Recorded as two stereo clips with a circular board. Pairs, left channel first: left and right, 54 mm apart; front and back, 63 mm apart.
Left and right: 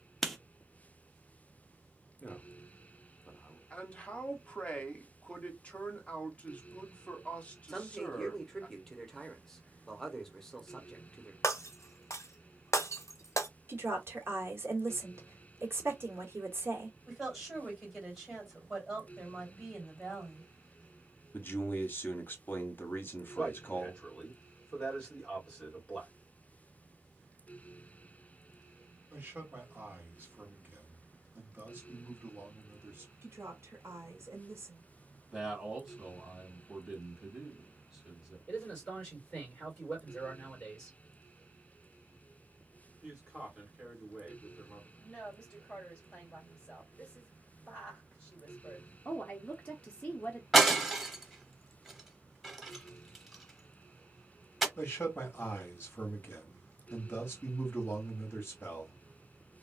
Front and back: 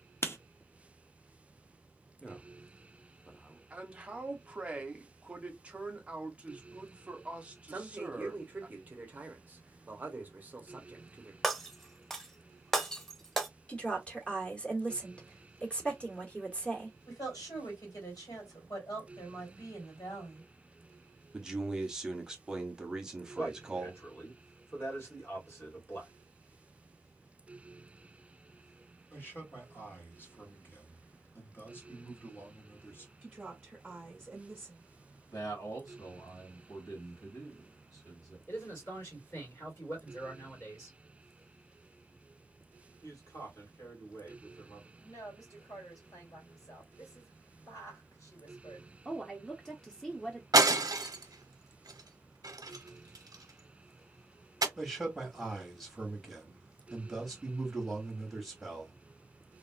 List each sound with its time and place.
0.2 s writing: 5° left, 0.5 m
2.2 s a man speaking: 65° left, 0.8 m
3.7 s a man speaking: 130° left, 0.8 m
7.7 s a man speaking: 165° left, 0.9 m
11.4 s breaking glass: 85° left, 0.6 m
13.7 s a woman speaking: 65° right, 1.2 m
17.1 s a woman speaking: 5° left, 2.5 m
21.3 s a man speaking: 110° left, 0.8 m
23.4 s a man speaking: 25° left, 1.7 m
29.1 s a man speaking: 45° right, 1.4 m
33.2 s a woman speaking: 100° right, 1.0 m
35.3 s a man speaking: 5° right, 2 m
38.5 s a man speaking: 15° left, 2.5 m
43.0 s a man speaking: 5° left, 1.9 m
45.0 s a woman speaking: 20° left, 2 m
49.0 s a woman speaking: 65° left, 0.6 m
50.5 s breaking glass: 175° right, 0.7 m
54.8 s a man speaking: 75° left, 1.1 m